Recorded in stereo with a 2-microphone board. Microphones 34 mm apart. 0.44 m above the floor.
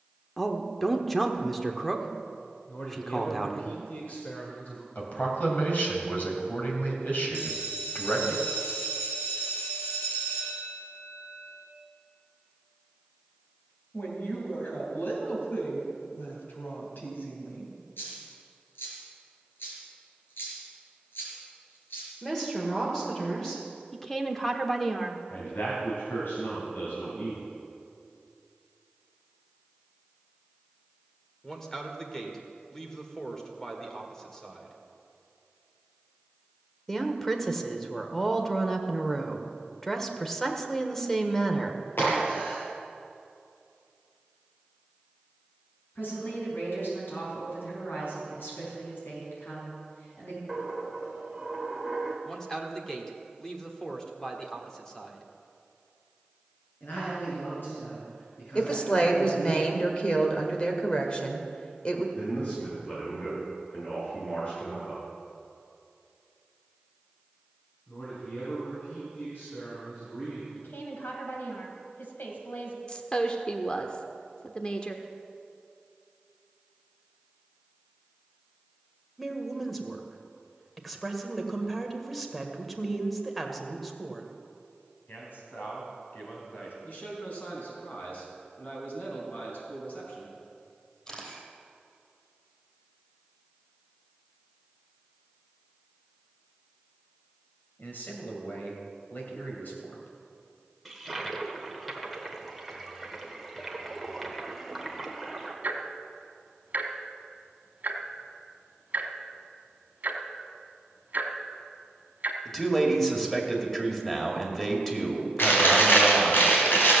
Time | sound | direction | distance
0.4 | a man speaking | 5° left (ahead or behind) | 1.0 m
2.7 | a man speaking | 50° left (ahead or behind) | 1.5 m
5.0 | a man speaking | 55° left (ahead or behind) | 2.5 m
7.3 | a bell | 70° left (ahead or behind) | 2.5 m
13.9 | a woman speaking | 65° left (ahead or behind) | 3.5 m
18.0 | a dropped coin | 85° left | 4 m
22.2 | a woman speaking | 20° left (ahead or behind) | 1.9 m
23.9 | a woman speaking | 10° left (ahead or behind) | 0.9 m
25.3 | a man speaking | 70° left (ahead or behind) | 2.5 m
31.4 | a man speaking | 15° left (ahead or behind) | 1.7 m
36.9 | a woman speaking | 10° left (ahead or behind) | 1.2 m
42.0 | a crack | 85° left | 5.5 m
46.0 | a woman speaking | 75° left (ahead or behind) | 5 m
50.5 | a dropped coin | 10° left (ahead or behind) | 2.5 m
52.2 | a man speaking | 15° left (ahead or behind) | 1.3 m
56.8 | a man speaking | 70° left (ahead or behind) | 4.5 m
58.5 | a woman speaking | 30° left (ahead or behind) | 1.6 m
62.1 | a man speaking | 40° left (ahead or behind) | 6 m
67.9 | a man speaking | 65° left (ahead or behind) | 4.5 m
70.5 | a woman speaking | 65° left (ahead or behind) | 2.5 m
72.9 | a woman speaking | 25° left (ahead or behind) | 0.7 m
79.2 | a woman speaking | centre (ahead or behind) | 1.5 m
85.1 | a man speaking | 70° left (ahead or behind) | 3 m
86.8 | a man speaking | 55° left (ahead or behind) | 4 m
91.1 | a camera shutter | 20° left (ahead or behind) | 3 m
97.8 | a man speaking | 60° left (ahead or behind) | 3 m
100.8 | a toilet flushing | 5° left (ahead or behind) | 1.4 m
105.6 | ticking | 55° right (ahead or behind) | 1.1 m
112.5 | a man speaking | 10° left (ahead or behind) | 2 m
115.4 | chewing | 75° left (ahead or behind) | 3 m